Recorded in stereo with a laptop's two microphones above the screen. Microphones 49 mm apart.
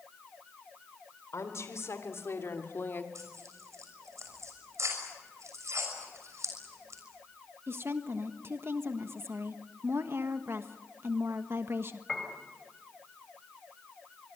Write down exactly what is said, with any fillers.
I'm two seconds later and pulling a... To strengthen it, two things are necessary. More air or breath, and more vibration.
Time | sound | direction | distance
1.3 | a woman speaking | 75° left (ahead or behind) | 4 m
3.1 | tearing paper | 80° right | 6 m
7.7 | a woman speaking | 55° right (ahead or behind) | 1.3 m
12.1 | a piano | 5° left (ahead or behind) | 3 m